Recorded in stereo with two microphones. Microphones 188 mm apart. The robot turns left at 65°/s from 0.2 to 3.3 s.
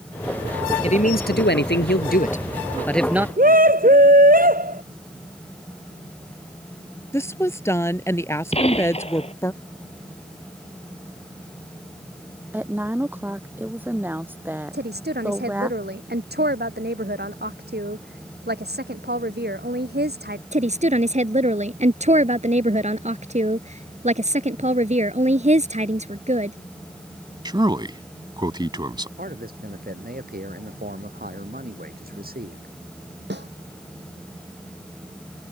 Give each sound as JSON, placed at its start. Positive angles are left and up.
{"t": 0.8, "sound": "a man speaking", "azimuth_deg": 145}
{"t": 3.4, "sound": "a scream", "side_deg": -50}
{"t": 7.1, "sound": "a woman speaking", "side_deg": 15}
{"t": 8.5, "sound": "a gunshot", "side_deg": 35}
{"t": 12.5, "sound": "a woman speaking", "side_deg": -10}
{"t": 14.7, "sound": "a woman speaking", "side_deg": -60}
{"t": 20.5, "sound": "a woman speaking", "side_deg": -40}
{"t": 27.4, "sound": "a man speaking", "side_deg": -25}
{"t": 29.2, "sound": "a man speaking", "side_deg": -55}
{"t": 33.3, "sound": "a snare drum", "side_deg": -70}